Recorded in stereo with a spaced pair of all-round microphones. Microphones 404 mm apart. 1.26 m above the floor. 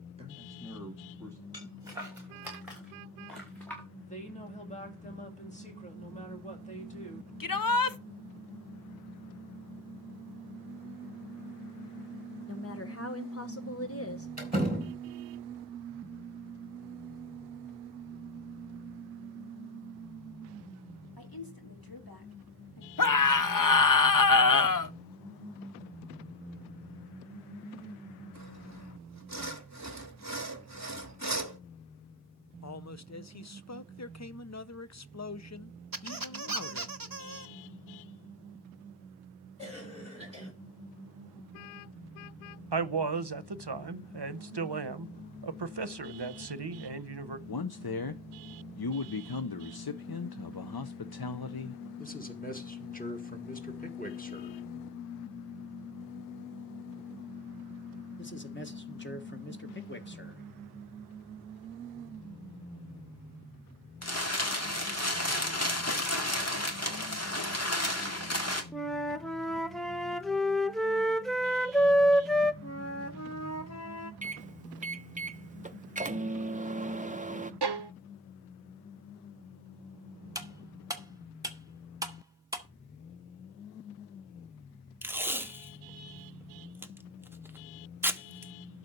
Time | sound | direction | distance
0.2 | a man speaking | 15° right (ahead or behind) | 2.5 m
1.5 | footsteps | 10° right (ahead or behind) | 7.5 m
4.0 | a woman speaking | 15° left (ahead or behind) | 2.5 m
7.4 | a shout | 55° left (ahead or behind) | 0.7 m
12.5 | a woman speaking | 35° left (ahead or behind) | 0.9 m
14.4 | a door slam | 20° right (ahead or behind) | 4.5 m
21.2 | a woman speaking | 60° left (ahead or behind) | 2 m
23.0 | a scream | 50° left (ahead or behind) | 0.6 m
28.4 | sawing | 40° right (ahead or behind) | 0.9 m
32.6 | a man speaking | 40° left (ahead or behind) | 0.6 m
35.9 | a squeak | 55° right (ahead or behind) | 0.8 m
39.6 | a cough | 15° right (ahead or behind) | 5.5 m
42.7 | a man speaking | 75° right (ahead or behind) | 0.8 m
47.5 | a man speaking | 65° left (ahead or behind) | 0.6 m
52.0 | a man speaking | 20° left (ahead or behind) | 1.8 m
58.2 | a man speaking | 25° left (ahead or behind) | 1.3 m
64.0 | crumpling | 40° left (ahead or behind) | 1.8 m
68.7 | a flute | centre (ahead or behind) | 0.6 m
72.6 | a flute | 40° left (ahead or behind) | 1.1 m
74.2 | a microwave | 20° right (ahead or behind) | 0.6 m
77.6 | a violin | 70° right (ahead or behind) | 0.6 m
80.3 | cutlery clinking | 10° right (ahead or behind) | 1.1 m
85.0 | tape being pulled | 5° right (ahead or behind) | 0.6 m